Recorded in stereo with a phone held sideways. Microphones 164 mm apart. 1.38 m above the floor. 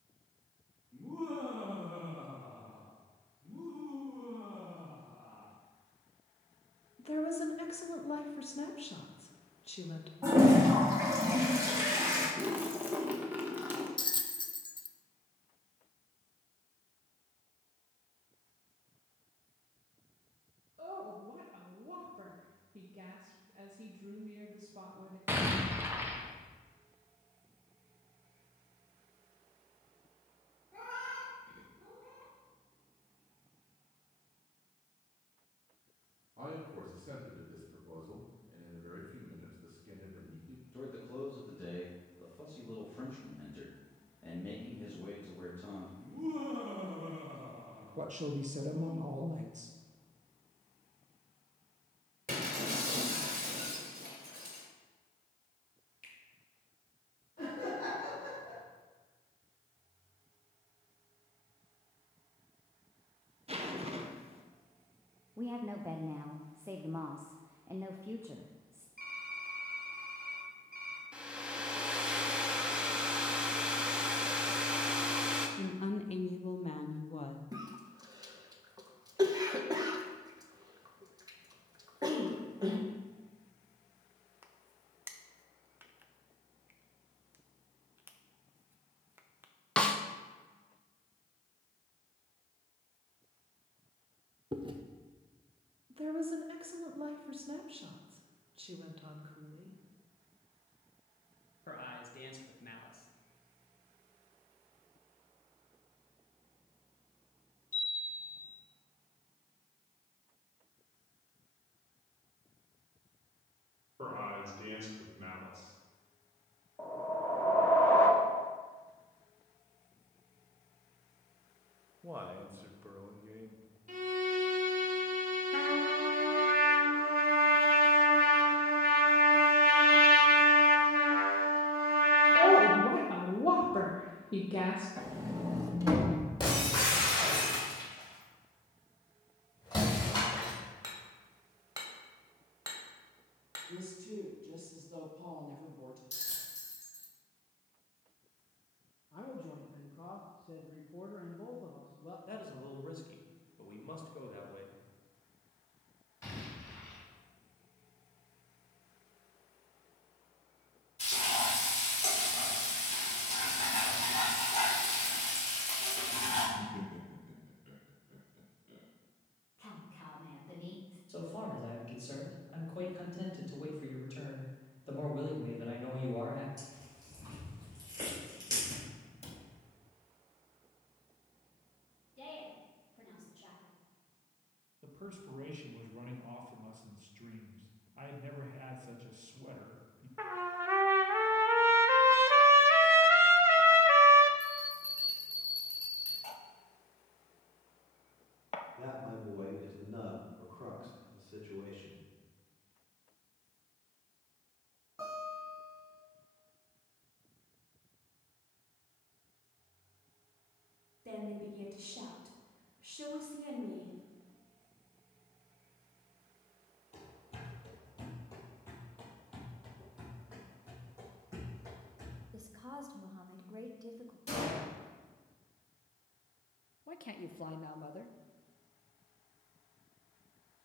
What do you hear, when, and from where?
0.9 s laughter: 5° left (ahead or behind), 1.6 m; by 5.6 s centre (ahead or behind), 4.5 m
7.0 s a woman speaking: 45° left (ahead or behind), 1.2 m
10.2 s a toilet flushing: 20° right (ahead or behind), 1.9 m
12.4 s a splash: 10° right (ahead or behind), 1.1 m
14.0 s a bell: 30° left (ahead or behind), 0.5 m
20.8 s a woman speaking: 55° right (ahead or behind), 1.1 m
25.3 s an explosion: 15° right (ahead or behind), 1.1 m
30.7 s a cat meowing: 10° left (ahead or behind), 2.5 m
36.4 s a man speaking: 60° right (ahead or behind), 4 m
40.7 s a man speaking: 10° left (ahead or behind), 1.6 m
46.0 s laughter: 50° right (ahead or behind), 2.5 m
48.0 s a woman speaking: 50° right (ahead or behind), 0.6 m
52.3 s breaking glass: 65° right (ahead or behind), 2.5 m
56.0 s a finger snap: 65° left (ahead or behind), 1.7 m
57.4 s laughter: 65° left (ahead or behind), 2.5 m
63.5 s a zipper: 40° right (ahead or behind), 0.9 m
65.4 s a woman speaking: 15° right (ahead or behind), 0.6 m
69.0 s typing on a keyboard: 80° right, 1.5 m
71.1 s a hair dryer: 5° right (ahead or behind), 0.9 m
75.6 s a woman speaking: 45° left (ahead or behind), 0.7 m
77.5 s a cough: 25° right (ahead or behind), 1.2 m
84.4 s a crack: 15° right (ahead or behind), 0.7 m
89.8 s a snare drum: 10° left (ahead or behind), 0.7 m
94.5 s chewing: 35° right (ahead or behind), 0.7 m
95.9 s a woman speaking: 35° right (ahead or behind), 1.2 m
101.7 s a man speaking: 75° left (ahead or behind), 1.1 m
107.7 s a chime: 50° left (ahead or behind), 3.5 m
114.0 s a man speaking: 45° right (ahead or behind), 4 m
116.8 s a whoosh: 15° left (ahead or behind), 0.9 m
122.0 s a man speaking: 15° right (ahead or behind), 1.1 m
123.9 s a violin: 55° right (ahead or behind), 1.0 m
125.5 s a trumpet: 75° right (ahead or behind), 1.2 m
132.3 s a woman speaking: 35° left (ahead or behind), 0.9 m
135.0 s a sliding door: 20° right (ahead or behind), 1.1 m
136.4 s breaking glass: 30° left (ahead or behind), 3 m
140.8 s hammering: 25° right (ahead or behind), 1.8 m
143.7 s a woman speaking: 70° right (ahead or behind), 2.5 m
146.1 s a bell: 45° left (ahead or behind), 1.8 m
149.1 s a man speaking: 30° left (ahead or behind), 0.9 m
152.3 s a man speaking: 65° left (ahead or behind), 1.4 m
156.2 s an explosion: 20° left (ahead or behind), 3 m
161.0 s frying: 45° left (ahead or behind), 3 m
166.6 s laughter: 70° right (ahead or behind), 2.5 m
169.6 s a woman speaking: 15° left (ahead or behind), 2 m
171.1 s a man speaking: 40° left (ahead or behind), 3 m
176.6 s tearing paper: 25° right (ahead or behind), 3.5 m
179.2 s a cupboard door: 45° left (ahead or behind), 1.8 m
182.2 s a woman speaking: 45° left (ahead or behind), 3.5 m
184.8 s a man speaking: 55° right (ahead or behind), 1.4 m
190.2 s a trumpet: 20° right (ahead or behind), 0.6 m
194.4 s a bell: 45° left (ahead or behind), 3.5 m
196.2 s cutlery clinking: 50° left (ahead or behind), 0.7 m
198.8 s a man speaking: 50° right (ahead or behind), 3.5 m
205.0 s a guitar: 20° right (ahead or behind), 2.5 m
211.1 s a woman speaking: 70° right (ahead or behind), 2 m
216.9 s running footsteps: 50° left (ahead or behind), 2.5 m; by 222.2 s 25° right (ahead or behind), 5 m
222.3 s a woman speaking: 25° right (ahead or behind), 1.0 m
224.3 s a gunshot: 45° left (ahead or behind), 3.5 m
226.9 s a man speaking: 65° left (ahead or behind), 0.6 m